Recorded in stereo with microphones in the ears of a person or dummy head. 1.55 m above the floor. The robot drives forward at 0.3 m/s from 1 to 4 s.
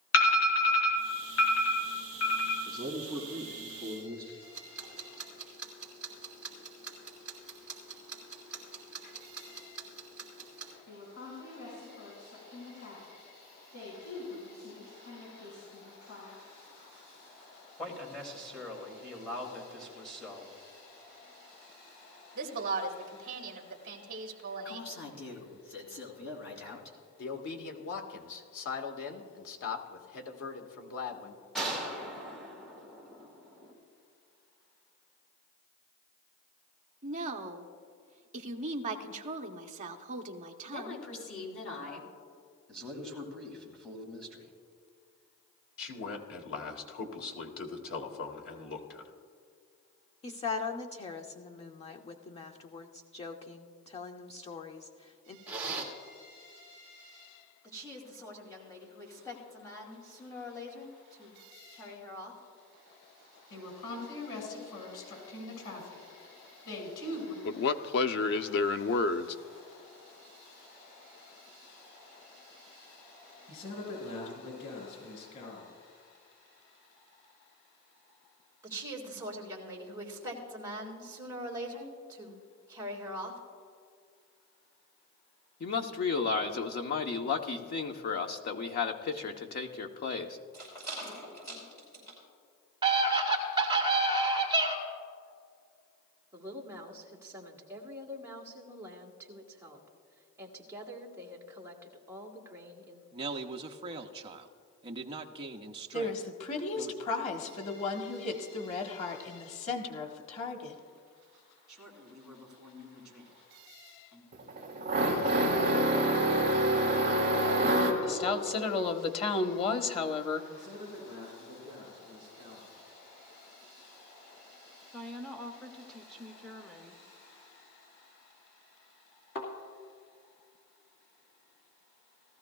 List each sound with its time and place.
0.1 s an alarm: 85° left, 4 m; by 2.5 s 80° left, 4 m
2.6 s a man speaking: centre (ahead or behind), 2.5 m
4.4 s ticking: 15° right (ahead or behind), 3 m
10.9 s a woman speaking: 50° left (ahead or behind), 5 m
17.8 s a man speaking: 5° right (ahead or behind), 2.5 m
22.4 s a woman speaking: 55° right (ahead or behind), 1.3 m
24.6 s a man speaking: 60° left (ahead or behind), 3 m
27.2 s a man speaking: 75° left (ahead or behind), 1.6 m
31.6 s a gunshot: 5° right (ahead or behind), 1.7 m
37.0 s a woman speaking: 45° right (ahead or behind), 0.8 m
40.6 s a woman speaking: 85° left, 3.5 m
42.7 s a man speaking: 5° right (ahead or behind), 2.5 m
45.8 s a man speaking: 80° left, 1.9 m
50.2 s a woman speaking: 25° left (ahead or behind), 0.9 m
55.5 s a zipper: 20° right (ahead or behind), 1.6 m
57.6 s a woman speaking: 10° left (ahead or behind), 2.5 m
63.5 s a woman speaking: 75° left (ahead or behind), 5.5 m
67.5 s a man speaking: 70° left (ahead or behind), 0.6 m
73.5 s a man speaking: 60° left (ahead or behind), 5.5 m
78.6 s a woman speaking: 30° right (ahead or behind), 1.9 m
85.6 s a man speaking: 45° left (ahead or behind), 0.9 m
90.5 s a rattle: 10° left (ahead or behind), 5.5 m
92.8 s a scream: 40° right (ahead or behind), 1.8 m
96.3 s a woman speaking: 20° right (ahead or behind), 1.4 m
103.1 s a man speaking: 35° right (ahead or behind), 0.5 m
105.9 s a woman speaking: 50° left (ahead or behind), 1.3 m
111.7 s a man speaking: 10° right (ahead or behind), 3 m
114.3 s a drill: 40° right (ahead or behind), 1.5 m
118.0 s a woman speaking: 45° left (ahead or behind), 1.0 m
120.5 s a man speaking: 40° left (ahead or behind), 3.5 m
124.9 s a woman speaking: 5° right (ahead or behind), 0.8 m
129.3 s a thud: 45° left (ahead or behind), 2.5 m